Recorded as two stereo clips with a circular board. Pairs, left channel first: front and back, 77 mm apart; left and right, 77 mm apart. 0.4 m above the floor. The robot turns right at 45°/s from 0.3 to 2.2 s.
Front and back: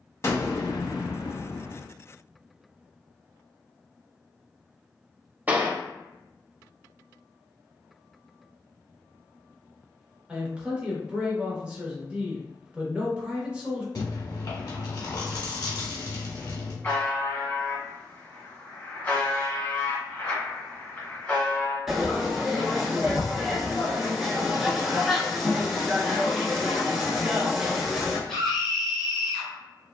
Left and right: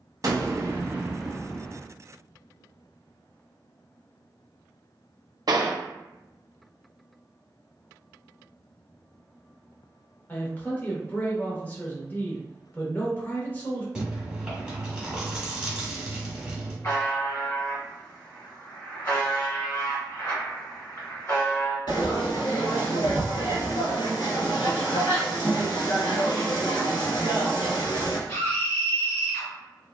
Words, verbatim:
I have plenty of brave officers indeed, but no private soldier.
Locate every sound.
0.2 s an explosion: 50° right, 0.5 m; by 1.9 s 20° left, 0.5 m
5.5 s a gunshot: 115° right, 0.5 m
10.3 s a man speaking: 125° left, 0.8 m
13.9 s chewing: 15° right, 1.1 m
16.8 s a buzzer: 60° left, 1.5 m
21.9 s frying: 95° left, 0.8 m
28.3 s a scream: 75° left, 1.7 m